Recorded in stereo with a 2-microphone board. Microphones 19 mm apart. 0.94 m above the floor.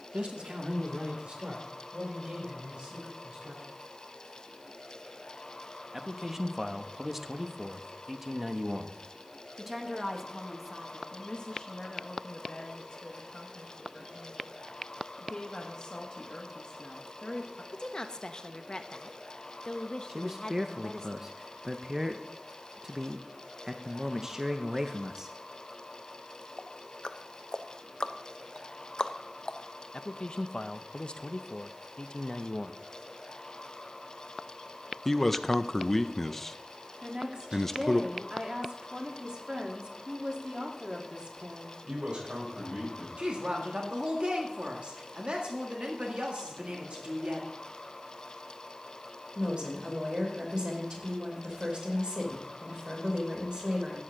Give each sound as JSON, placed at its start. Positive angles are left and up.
{"t": 0.1, "sound": "a man speaking", "side_deg": -60, "distance_m": 1.2}
{"t": 5.9, "sound": "a man speaking", "side_deg": -10, "distance_m": 0.9}
{"t": 9.6, "sound": "a woman speaking", "side_deg": -10, "distance_m": 1.5}
{"t": 11.1, "sound": "a woman speaking", "side_deg": 35, "distance_m": 1.2}
{"t": 17.7, "sound": "a woman speaking", "side_deg": 35, "distance_m": 0.9}
{"t": 20.1, "sound": "a man speaking", "side_deg": -25, "distance_m": 0.6}
{"t": 26.6, "sound": "ticking", "side_deg": 45, "distance_m": 0.6}
{"t": 29.9, "sound": "a man speaking", "side_deg": 45, "distance_m": 0.6}
{"t": 35.0, "sound": "a man speaking", "side_deg": 10, "distance_m": 0.5}
{"t": 37.0, "sound": "a woman speaking", "side_deg": -55, "distance_m": 1.9}
{"t": 41.9, "sound": "a man speaking", "side_deg": -75, "distance_m": 4.5}
{"t": 43.2, "sound": "a woman speaking", "side_deg": -65, "distance_m": 1.7}
{"t": 49.4, "sound": "a woman speaking", "side_deg": -65, "distance_m": 3.0}